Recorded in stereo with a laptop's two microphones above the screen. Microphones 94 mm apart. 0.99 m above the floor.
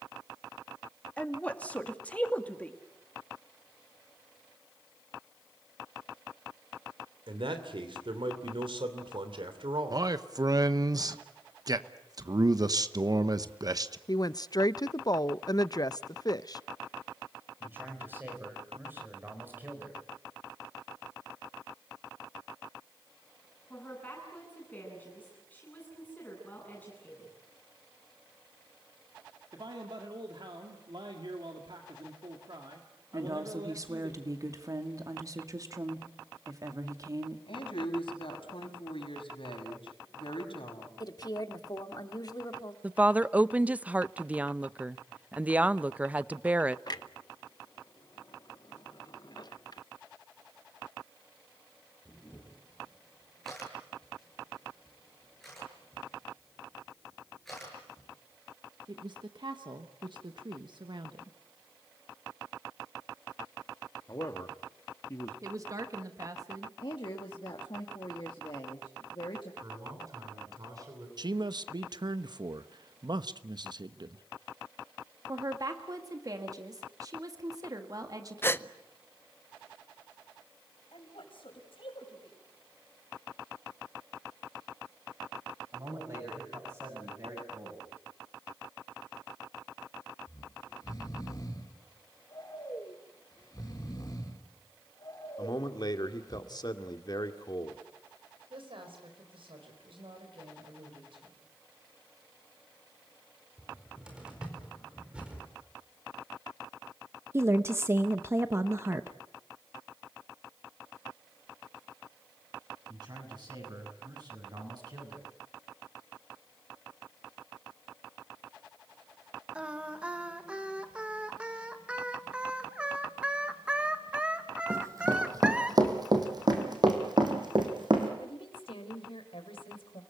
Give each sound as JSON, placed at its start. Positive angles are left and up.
{"t": 1.2, "sound": "a woman speaking", "side_deg": 15, "distance_m": 2.0}
{"t": 7.3, "sound": "a man speaking", "side_deg": -70, "distance_m": 2.5}
{"t": 9.9, "sound": "a man speaking", "side_deg": -45, "distance_m": 1.0}
{"t": 14.1, "sound": "a woman speaking", "side_deg": 45, "distance_m": 0.6}
{"t": 17.6, "sound": "a man speaking", "side_deg": -20, "distance_m": 4.5}
{"t": 23.7, "sound": "a woman speaking", "side_deg": 20, "distance_m": 9.0}
{"t": 29.5, "sound": "a man speaking", "side_deg": -55, "distance_m": 2.0}
{"t": 33.1, "sound": "a woman speaking", "side_deg": -40, "distance_m": 2.5}
{"t": 37.5, "sound": "a woman speaking", "side_deg": 75, "distance_m": 7.0}
{"t": 41.0, "sound": "a woman speaking", "side_deg": 45, "distance_m": 2.5}
{"t": 42.8, "sound": "a woman speaking", "side_deg": -15, "distance_m": 0.6}
{"t": 46.9, "sound": "a clunk", "side_deg": 50, "distance_m": 0.8}
{"t": 52.0, "sound": "a camera shutter", "side_deg": 5, "distance_m": 8.0}
{"t": 58.9, "sound": "a woman speaking", "side_deg": -60, "distance_m": 1.2}
{"t": 64.1, "sound": "a man speaking", "side_deg": 40, "distance_m": 1.6}
{"t": 65.4, "sound": "a woman speaking", "side_deg": -40, "distance_m": 1.5}
{"t": 66.8, "sound": "a woman speaking", "side_deg": 60, "distance_m": 2.0}
{"t": 69.6, "sound": "a man speaking", "side_deg": -45, "distance_m": 10.0}
{"t": 71.2, "sound": "a man speaking", "side_deg": -55, "distance_m": 1.0}
{"t": 75.3, "sound": "a woman speaking", "side_deg": -40, "distance_m": 1.8}
{"t": 78.4, "sound": "a gasp", "side_deg": 25, "distance_m": 0.6}
{"t": 80.9, "sound": "a woman speaking", "side_deg": 80, "distance_m": 6.0}
{"t": 85.7, "sound": "a man speaking", "side_deg": -45, "distance_m": 7.5}
{"t": 90.3, "sound": "snoring", "side_deg": 45, "distance_m": 1.9}
{"t": 95.4, "sound": "a man speaking", "side_deg": 50, "distance_m": 2.0}
{"t": 98.5, "sound": "a woman speaking", "side_deg": -75, "distance_m": 5.0}
{"t": 103.6, "sound": "a cupboard door", "side_deg": -10, "distance_m": 4.0}
{"t": 107.3, "sound": "a woman speaking", "side_deg": -30, "distance_m": 0.7}
{"t": 112.9, "sound": "a man speaking", "side_deg": -55, "distance_m": 7.5}
{"t": 119.5, "sound": "singing", "side_deg": -10, "distance_m": 1.2}
{"t": 124.7, "sound": "running footsteps", "side_deg": -35, "distance_m": 1.9}
{"t": 128.2, "sound": "a woman speaking", "side_deg": 80, "distance_m": 3.5}